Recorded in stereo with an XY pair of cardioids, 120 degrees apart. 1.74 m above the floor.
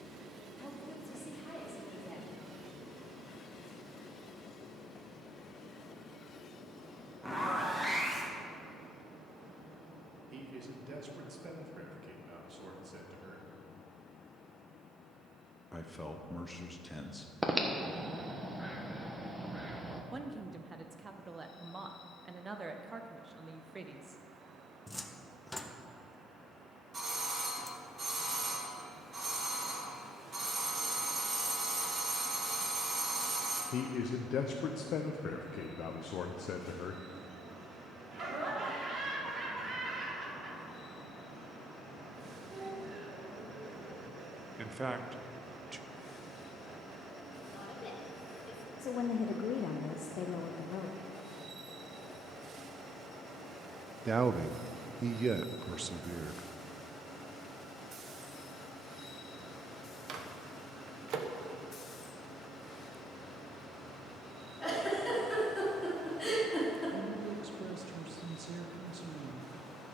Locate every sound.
0.6 s a woman speaking: straight ahead, 4 m
7.2 s a zipper: 5° right, 2.0 m
10.3 s a man speaking: 45° right, 2 m
15.7 s a man speaking: 5° left, 0.8 m
17.4 s breathing: 10° right, 1.3 m
20.1 s a woman speaking: 25° right, 0.6 m
24.9 s a cupboard door: 5° left, 0.9 m
26.9 s a doorbell: 30° right, 2.5 m
33.7 s a man speaking: 60° left, 0.7 m
38.1 s laughter: 35° right, 3.5 m
44.6 s a man speaking: 20° right, 0.8 m
47.5 s a woman speaking: 35° left, 2.5 m
48.8 s a woman speaking: 60° left, 0.7 m
54.0 s a man speaking: 30° right, 0.5 m
60.1 s a microwave: 65° right, 1.1 m
64.6 s a giggle: straight ahead, 4 m
66.9 s a woman speaking: 55° right, 0.8 m